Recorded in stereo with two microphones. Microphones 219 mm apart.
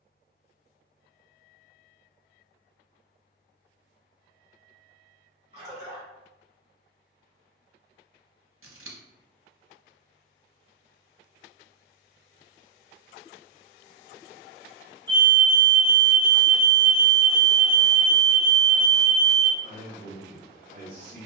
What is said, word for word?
I am working. I see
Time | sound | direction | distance
5.5 | a splash | 25° right (ahead or behind) | 1.6 m
8.6 | scissors | 75° right (ahead or behind) | 0.6 m
15.1 | a fire alarm | 45° left (ahead or behind) | 1.8 m
19.6 | a man speaking | 20° left (ahead or behind) | 1.8 m